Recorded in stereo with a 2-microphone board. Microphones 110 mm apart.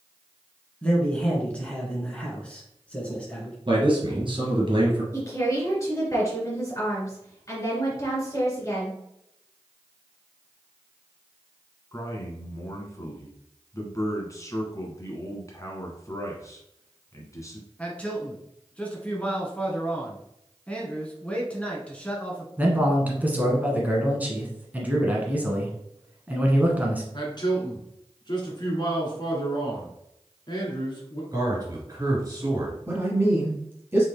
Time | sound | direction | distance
0.8 | a man speaking | 10° left (ahead or behind) | 1.7 m
3.7 | a man speaking | 50° right (ahead or behind) | 2.0 m
5.1 | a woman speaking | 30° left (ahead or behind) | 2.5 m
11.9 | a man speaking | 30° left (ahead or behind) | 1.2 m
17.8 | a man speaking | 10° left (ahead or behind) | 1.3 m
22.6 | a man speaking | 15° right (ahead or behind) | 1.2 m
27.1 | a man speaking | 45° left (ahead or behind) | 1.7 m
31.3 | a man speaking | 35° right (ahead or behind) | 2 m
32.9 | a man speaking | 20° right (ahead or behind) | 1.6 m